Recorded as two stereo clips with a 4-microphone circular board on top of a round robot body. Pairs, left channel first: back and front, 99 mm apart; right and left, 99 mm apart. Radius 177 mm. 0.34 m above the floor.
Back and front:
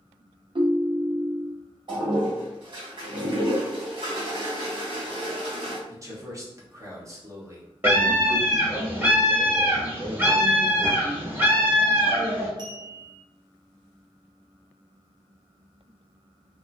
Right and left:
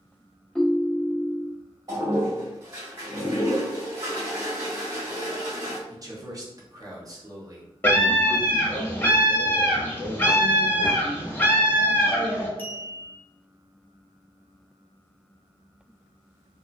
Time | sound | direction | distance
0.6 | a ringtone | 5° right | 0.8 m
1.9 | a toilet flushing | 35° left | 2.0 m
5.9 | a man speaking | 50° left | 1.2 m
7.8 | a scream | 45° right | 1.5 m
12.6 | a clink | 20° right | 1.0 m